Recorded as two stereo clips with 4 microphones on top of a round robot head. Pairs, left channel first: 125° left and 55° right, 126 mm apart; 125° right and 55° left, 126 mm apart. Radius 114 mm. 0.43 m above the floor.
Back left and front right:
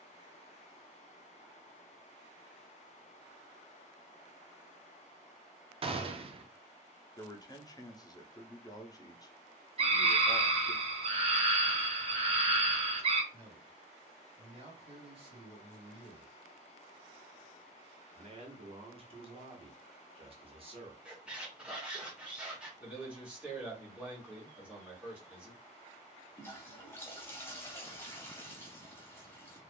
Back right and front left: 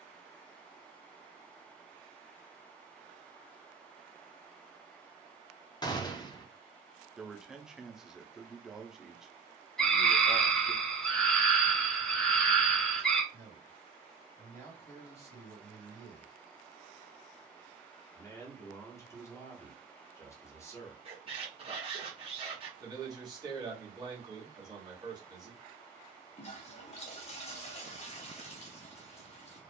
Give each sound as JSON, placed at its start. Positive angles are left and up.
{"t": 5.8, "sound": "a gunshot", "azimuth_deg": -75, "distance_m": 0.7}
{"t": 7.2, "sound": "a man speaking", "azimuth_deg": 140, "distance_m": 0.8}
{"t": 9.8, "sound": "a scream", "azimuth_deg": -40, "distance_m": 1.5}
{"t": 13.3, "sound": "a man speaking", "azimuth_deg": -65, "distance_m": 2.0}
{"t": 18.1, "sound": "a man speaking", "azimuth_deg": -65, "distance_m": 1.4}
{"t": 21.1, "sound": "a squeak", "azimuth_deg": 25, "distance_m": 1.2}
{"t": 22.8, "sound": "a man speaking", "azimuth_deg": 20, "distance_m": 1.8}
{"t": 26.4, "sound": "a toilet flushing", "azimuth_deg": -165, "distance_m": 0.6}